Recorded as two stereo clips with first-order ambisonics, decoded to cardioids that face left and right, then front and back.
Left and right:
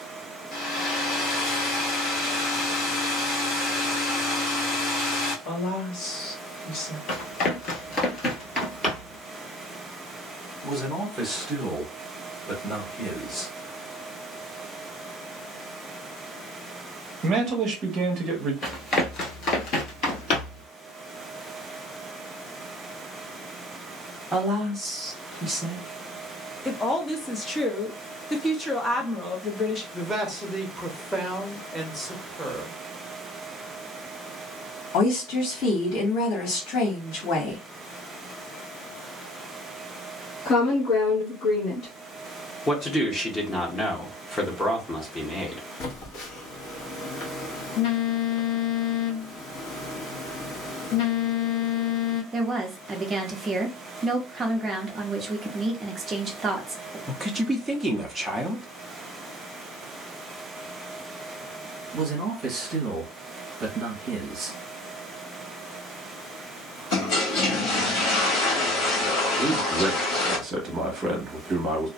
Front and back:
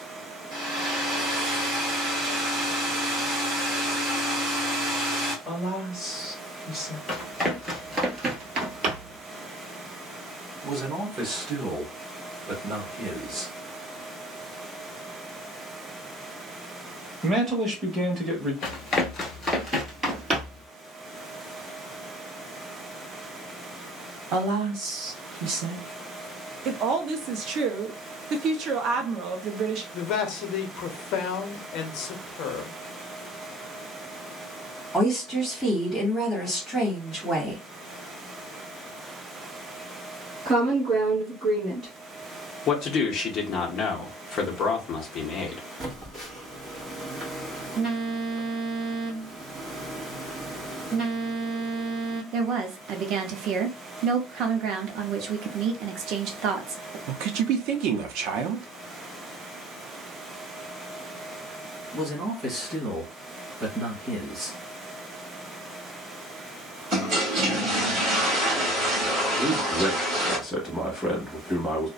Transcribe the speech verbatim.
Alas, he said. It was an office still, but not his. Mantelish began to get rid... Alas, he said. If all this is true, the future admiral of the British... Vivacity profound and superb. Oysters feed in rather a strange way. Common ground of agreement. What to do she did not know, for the broth must be made. There was, I began to fear, no common ground on which we could meet and exchange thoughts. What could you be thinking of, child? It was an office still, but not his. This direct answer to my friend with whom I was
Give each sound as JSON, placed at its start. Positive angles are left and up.
{"t": 0.5, "sound": "a hair dryer", "azimuth_deg": 135, "distance_m": 1.4}
{"t": 5.5, "sound": "a woman speaking", "azimuth_deg": 95, "distance_m": 1.6}
{"t": 7.1, "sound": "running footsteps", "azimuth_deg": 75, "distance_m": 1.1}
{"t": 10.6, "sound": "a man speaking", "azimuth_deg": -175, "distance_m": 1.1}
{"t": 17.2, "sound": "a man speaking", "azimuth_deg": -120, "distance_m": 0.8}
{"t": 18.6, "sound": "running footsteps", "azimuth_deg": 25, "distance_m": 1.0}
{"t": 24.3, "sound": "a woman speaking", "azimuth_deg": -170, "distance_m": 1.0}
{"t": 26.6, "sound": "a woman speaking", "azimuth_deg": 165, "distance_m": 0.6}
{"t": 29.9, "sound": "a man speaking", "azimuth_deg": 0, "distance_m": 0.7}
{"t": 34.9, "sound": "a woman speaking", "azimuth_deg": 90, "distance_m": 1.7}
{"t": 40.5, "sound": "a woman speaking", "azimuth_deg": 115, "distance_m": 1.1}
{"t": 42.7, "sound": "a man speaking", "azimuth_deg": 30, "distance_m": 0.7}
{"t": 45.8, "sound": "a phone buzzing", "azimuth_deg": 120, "distance_m": 0.9}
{"t": 52.3, "sound": "a woman speaking", "azimuth_deg": -155, "distance_m": 0.6}
{"t": 57.1, "sound": "a woman speaking", "azimuth_deg": 180, "distance_m": 0.6}
{"t": 61.9, "sound": "a man speaking", "azimuth_deg": -125, "distance_m": 1.3}
{"t": 66.9, "sound": "a toilet flushing", "azimuth_deg": 130, "distance_m": 1.7}
{"t": 69.4, "sound": "a man speaking", "azimuth_deg": -90, "distance_m": 0.9}